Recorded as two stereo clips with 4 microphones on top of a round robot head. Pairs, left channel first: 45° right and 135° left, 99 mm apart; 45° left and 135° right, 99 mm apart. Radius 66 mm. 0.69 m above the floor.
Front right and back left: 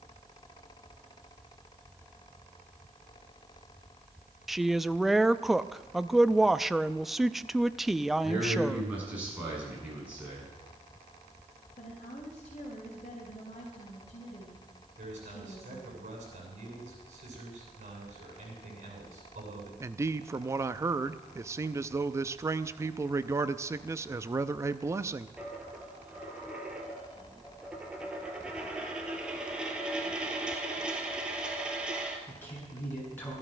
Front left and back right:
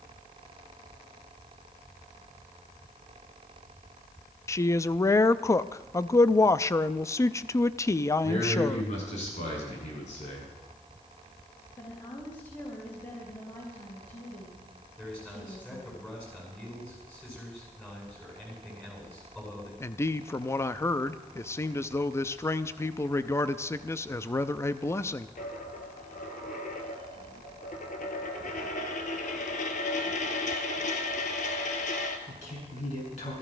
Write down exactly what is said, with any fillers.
She is a rare cook, a good washer, and will suit you to a T, I am sure. You must despise me, he would say. But an hour's terror is better than a lifetime of timidity. There is not a speck of rust on needles, scissors, knives, or anything else, although... Indeed, from what I heard, it seemed as though this strange people regarded sickness as rather a blessing. I can't read it. Talk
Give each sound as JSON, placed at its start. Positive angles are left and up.
{"t": 4.5, "sound": "a woman speaking", "azimuth_deg": 50, "distance_m": 0.5}
{"t": 8.2, "sound": "a man speaking", "azimuth_deg": 60, "distance_m": 8.5}
{"t": 11.8, "sound": "a woman speaking", "azimuth_deg": -10, "distance_m": 3.5}
{"t": 15.0, "sound": "a man speaking", "azimuth_deg": 120, "distance_m": 9.0}
{"t": 19.8, "sound": "a man speaking", "azimuth_deg": 95, "distance_m": 0.6}
{"t": 25.4, "sound": "a dropped coin", "azimuth_deg": 55, "distance_m": 1.7}
{"t": 32.3, "sound": "a man speaking", "azimuth_deg": 25, "distance_m": 7.0}